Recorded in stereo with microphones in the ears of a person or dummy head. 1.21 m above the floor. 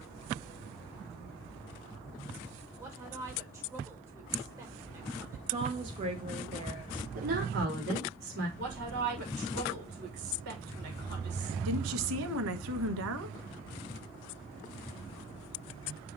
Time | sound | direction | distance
2.8 | a woman speaking | 15° right (ahead or behind) | 2.5 m
5.5 | a woman speaking | 25° right (ahead or behind) | 1.6 m
7.2 | a woman speaking | 50° right (ahead or behind) | 2.5 m
8.6 | a woman speaking | 50° right (ahead or behind) | 3 m
11.7 | a woman speaking | 85° right | 1.0 m